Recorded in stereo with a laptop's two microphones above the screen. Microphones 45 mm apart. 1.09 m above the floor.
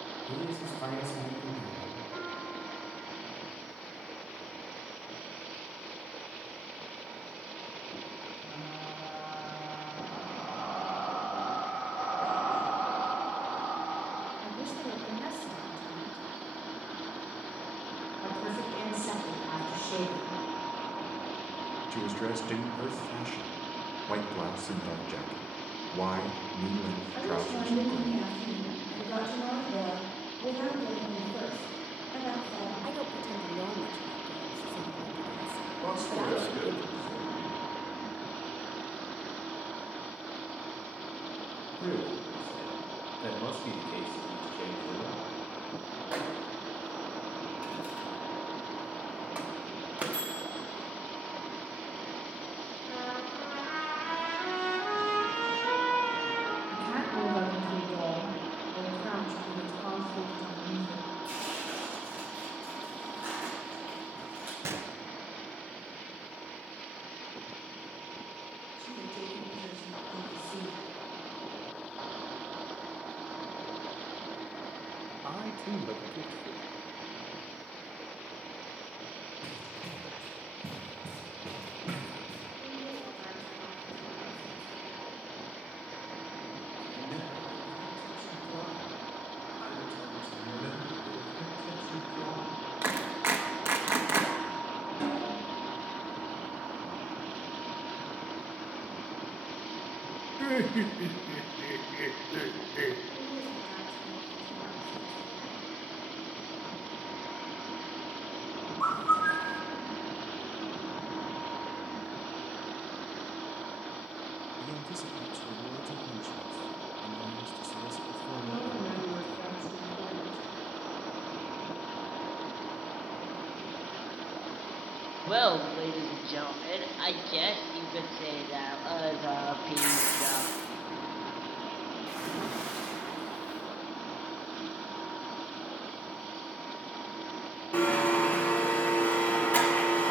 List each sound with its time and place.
0.3 s a man speaking: 85° left, 2 m
2.1 s a piano: 55° right (ahead or behind), 5 m
8.4 s frying: 65° right (ahead or behind), 5 m
14.4 s a woman speaking: 30° right (ahead or behind), 1.2 m
18.2 s a woman speaking: 50° left (ahead or behind), 1.5 m
21.9 s a man speaking: 15° left (ahead or behind), 1.0 m
27.1 s a woman speaking: 25° left (ahead or behind), 3 m
32.8 s a woman speaking: 55° right (ahead or behind), 0.9 m
35.8 s a man speaking: 20° right (ahead or behind), 1.8 m
41.8 s a man speaking: 40° left (ahead or behind), 0.9 m
46.1 s a microwave: 40° right (ahead or behind), 1.2 m
50.1 s a microwave: 35° left (ahead or behind), 2.5 m
52.7 s a trumpet: 5° right (ahead or behind), 4.5 m
56.7 s a woman speaking: 15° right (ahead or behind), 1.4 m
61.2 s tearing paper: 50° right (ahead or behind), 2.5 m
64.6 s a gunshot: 80° right, 0.5 m
68.8 s a woman speaking: 35° right (ahead or behind), 3.5 m
75.2 s a man speaking: 40° right (ahead or behind), 0.6 m
79.4 s running footsteps: 70° right (ahead or behind), 5 m; by 82.4 s 60° right (ahead or behind), 3 m
82.6 s a woman speaking: 30° right (ahead or behind), 4 m
86.8 s a man speaking: 55° left (ahead or behind), 2.5 m
90.3 s a man speaking: 50° right (ahead or behind), 3.5 m
92.8 s a clap: 60° right (ahead or behind), 1.2 m
95.0 s a snare drum: 45° right (ahead or behind), 3 m
100.4 s laughter: 25° left (ahead or behind), 0.6 m
103.1 s a woman speaking: 75° right (ahead or behind), 3.5 m
108.8 s a bird: 55° left (ahead or behind), 0.6 m
114.6 s a man speaking: 10° right (ahead or behind), 0.7 m
118.4 s a woman speaking: 75° left (ahead or behind), 1.8 m
125.3 s laughter: 25° right (ahead or behind), 0.6 m
129.8 s tearing paper: 65° left (ahead or behind), 0.9 m
132.1 s a splash: centre (ahead or behind), 2.5 m
137.7 s a blender: 40° left (ahead or behind), 1.4 m